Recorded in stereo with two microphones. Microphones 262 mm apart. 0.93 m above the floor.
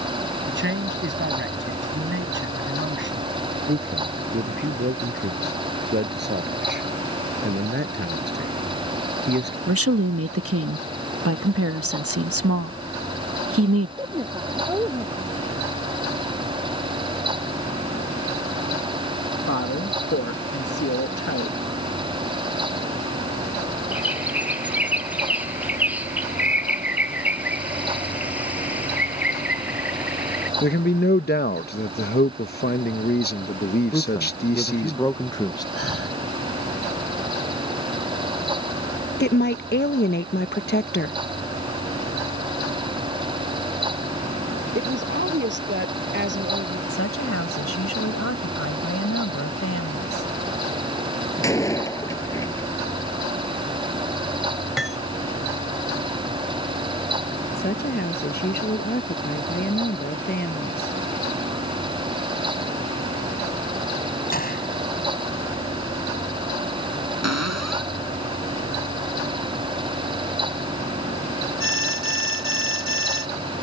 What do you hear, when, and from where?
0.5 s a man speaking: 45° right (ahead or behind)
3.7 s a man speaking: 40° right (ahead or behind)
9.7 s a woman speaking: 60° right (ahead or behind)
14.0 s a woman speaking: 15° right (ahead or behind)
19.5 s a woman speaking: 60° left (ahead or behind)
23.9 s a bird: 5° right (ahead or behind)
30.6 s a man speaking: 40° left (ahead or behind)
33.9 s a man speaking: 15° left (ahead or behind)
35.8 s breathing: 60° right (ahead or behind)
39.2 s a woman speaking: 40° left (ahead or behind)
44.8 s a woman speaking: 45° right (ahead or behind)
46.9 s a woman speaking: 65° left (ahead or behind)
51.4 s a door slam: 10° left (ahead or behind)
54.8 s cutlery clinking: centre (ahead or behind)
57.5 s a woman speaking: 35° left (ahead or behind)
64.3 s a gunshot: 35° left (ahead or behind)
67.2 s a cupboard door: 85° right
71.6 s an alarm: 55° left (ahead or behind)